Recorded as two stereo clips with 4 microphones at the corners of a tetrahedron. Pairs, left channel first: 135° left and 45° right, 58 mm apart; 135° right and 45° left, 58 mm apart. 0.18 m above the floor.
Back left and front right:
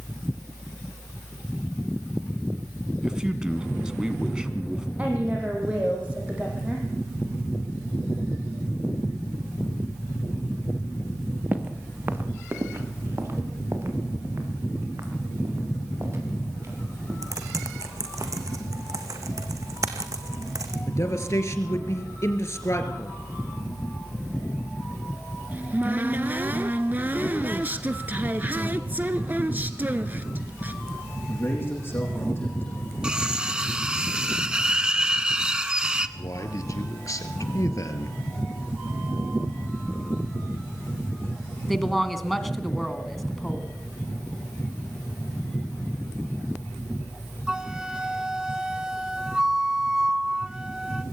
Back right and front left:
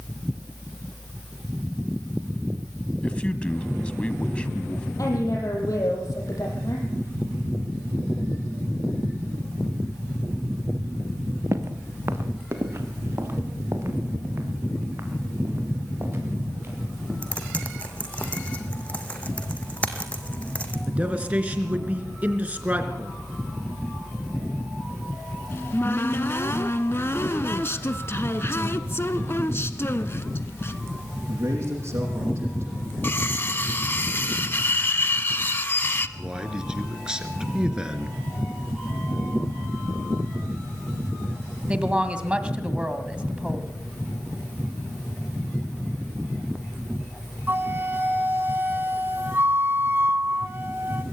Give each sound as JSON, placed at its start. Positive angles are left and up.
{"t": 3.0, "sound": "a man speaking", "azimuth_deg": -100, "distance_m": 1.5}
{"t": 5.0, "sound": "a woman speaking", "azimuth_deg": -115, "distance_m": 7.0}
{"t": 11.5, "sound": "footsteps", "azimuth_deg": 15, "distance_m": 2.0}
{"t": 17.2, "sound": "typing on a keyboard", "azimuth_deg": -70, "distance_m": 2.0}
{"t": 20.9, "sound": "a man speaking", "azimuth_deg": 105, "distance_m": 3.0}
{"t": 25.5, "sound": "a cupboard door", "azimuth_deg": -100, "distance_m": 1.0}
{"t": 31.3, "sound": "a man speaking", "azimuth_deg": 85, "distance_m": 9.5}
{"t": 33.0, "sound": "cutlery clinking", "azimuth_deg": -115, "distance_m": 0.8}
{"t": 36.2, "sound": "a man speaking", "azimuth_deg": 120, "distance_m": 2.5}
{"t": 41.7, "sound": "a woman speaking", "azimuth_deg": 45, "distance_m": 1.6}
{"t": 47.5, "sound": "a flute", "azimuth_deg": 25, "distance_m": 1.1}